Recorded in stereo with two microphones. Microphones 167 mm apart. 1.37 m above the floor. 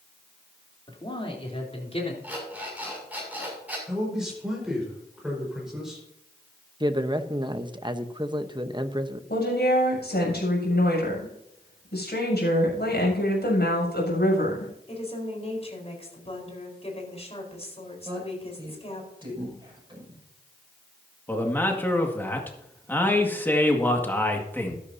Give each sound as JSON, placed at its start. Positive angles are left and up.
{"t": 0.9, "sound": "a man speaking", "side_deg": 30, "distance_m": 3.0}
{"t": 2.2, "sound": "an alarm clock", "side_deg": -10, "distance_m": 6.5}
{"t": 3.9, "sound": "a man speaking", "side_deg": -5, "distance_m": 4.5}
{"t": 6.8, "sound": "a man speaking", "side_deg": -30, "distance_m": 0.9}
{"t": 9.3, "sound": "a woman speaking", "side_deg": 90, "distance_m": 7.5}
{"t": 14.9, "sound": "a woman speaking", "side_deg": 35, "distance_m": 4.5}
{"t": 18.1, "sound": "a woman speaking", "side_deg": -30, "distance_m": 6.5}
{"t": 21.3, "sound": "a man speaking", "side_deg": 10, "distance_m": 1.9}